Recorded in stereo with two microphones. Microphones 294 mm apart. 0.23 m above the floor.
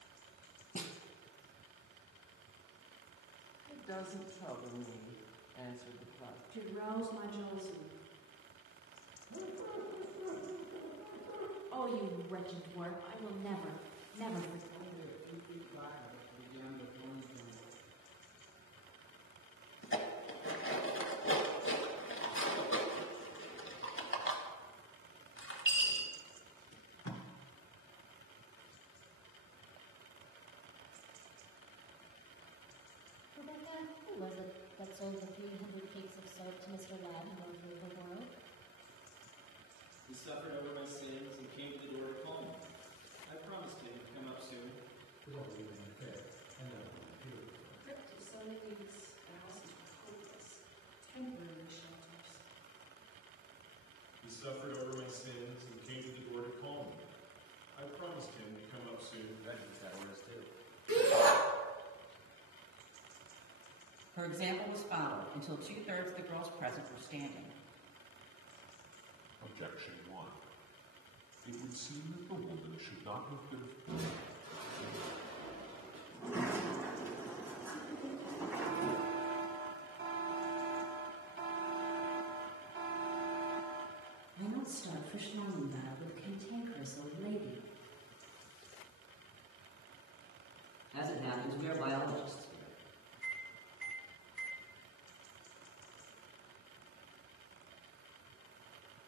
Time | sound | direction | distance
0.8 | a snare drum | 25° left (ahead or behind) | 0.9 m
3.7 | a woman speaking | 10° left (ahead or behind) | 1.2 m
6.5 | a woman speaking | 65° right (ahead or behind) | 3 m
9.3 | a squeak | 80° right | 3.5 m
11.7 | a woman speaking | centre (ahead or behind) | 1.4 m
14.7 | a man speaking | 55° right (ahead or behind) | 4 m
19.8 | dishes clattering | 45° left (ahead or behind) | 0.9 m
26.7 | tape being pulled | 75° left (ahead or behind) | 1.1 m
33.4 | a woman speaking | 20° left (ahead or behind) | 1.0 m
40.1 | a man speaking | 70° right (ahead or behind) | 3 m
45.3 | a man speaking | 10° left (ahead or behind) | 2.5 m
47.8 | a woman speaking | 35° left (ahead or behind) | 2.0 m
54.2 | a man speaking | 35° left (ahead or behind) | 1.7 m
59.4 | a man speaking | 15° right (ahead or behind) | 0.9 m
60.9 | a shout | 55° right (ahead or behind) | 3.5 m
64.2 | a woman speaking | 30° right (ahead or behind) | 1.0 m
69.4 | a man speaking | 15° right (ahead or behind) | 1.1 m
73.9 | crushing | 60° right (ahead or behind) | 4 m
76.1 | a sliding door | 5° right (ahead or behind) | 1.7 m
78.6 | a buzzer | 40° right (ahead or behind) | 1.0 m
84.4 | a woman speaking | 45° right (ahead or behind) | 2 m
90.9 | a man speaking | 60° right (ahead or behind) | 2.5 m
93.2 | a microwave | centre (ahead or behind) | 1.3 m